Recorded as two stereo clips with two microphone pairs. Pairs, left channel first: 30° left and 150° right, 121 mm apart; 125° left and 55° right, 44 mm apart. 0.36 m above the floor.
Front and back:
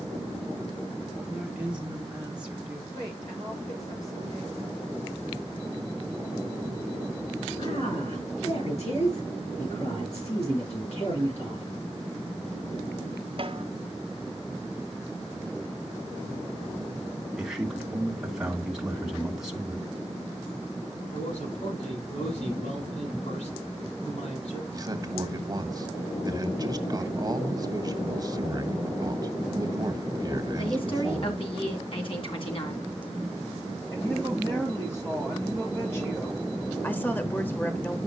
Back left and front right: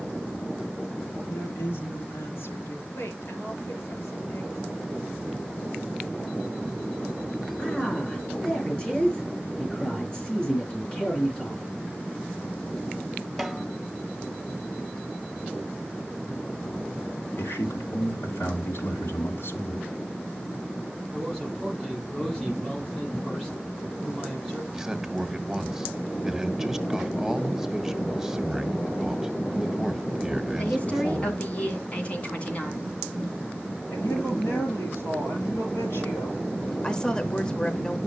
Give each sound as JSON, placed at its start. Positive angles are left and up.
{"t": 1.3, "sound": "a woman speaking", "azimuth_deg": 125, "distance_m": 2.5}
{"t": 2.9, "sound": "a woman speaking", "azimuth_deg": 85, "distance_m": 4.5}
{"t": 7.6, "sound": "a man speaking", "azimuth_deg": 50, "distance_m": 8.0}
{"t": 13.4, "sound": "a snare drum", "azimuth_deg": -145, "distance_m": 1.8}
{"t": 17.4, "sound": "a man speaking", "azimuth_deg": 125, "distance_m": 3.0}
{"t": 21.1, "sound": "a man speaking", "azimuth_deg": 40, "distance_m": 10.0}
{"t": 24.7, "sound": "a man speaking", "azimuth_deg": -130, "distance_m": 1.3}
{"t": 30.6, "sound": "a woman speaking", "azimuth_deg": 65, "distance_m": 3.0}
{"t": 33.9, "sound": "a woman speaking", "azimuth_deg": 95, "distance_m": 5.0}
{"t": 36.8, "sound": "a woman speaking", "azimuth_deg": 75, "distance_m": 0.9}